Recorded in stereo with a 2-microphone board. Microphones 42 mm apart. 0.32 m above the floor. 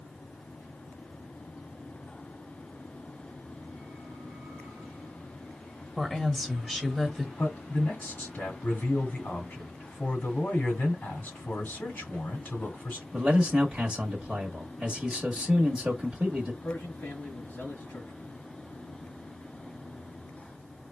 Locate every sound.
6.0 s a woman speaking: centre (ahead or behind), 1.1 m
7.4 s a man speaking: 50° left (ahead or behind), 2.5 m
13.1 s a man speaking: 25° right (ahead or behind), 1.1 m
16.6 s a man speaking: 70° left (ahead or behind), 2.5 m